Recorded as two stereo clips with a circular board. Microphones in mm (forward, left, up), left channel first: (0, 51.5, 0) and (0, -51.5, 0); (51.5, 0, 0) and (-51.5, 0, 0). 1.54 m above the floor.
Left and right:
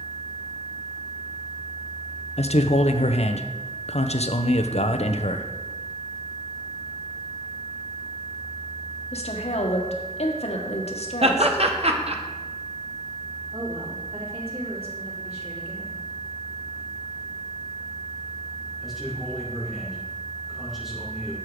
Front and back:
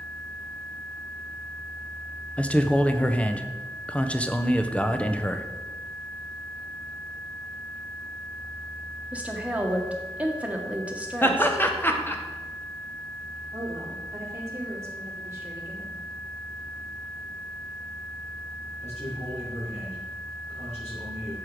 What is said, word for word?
I stood holding her hand, conscious only of God and her. Mister Hale looked infinitely distressed. Oh well, but I fancy the roots will have to be straight again. I stood holding her hand, conscious only of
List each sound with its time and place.
2.4 s a man speaking: 80° left, 0.9 m
9.1 s a woman speaking: 105° left, 1.7 m
11.2 s laughter: 70° right, 1.5 m
13.5 s a woman speaking: 115° right, 3.5 m
18.8 s a man speaking: straight ahead, 5.5 m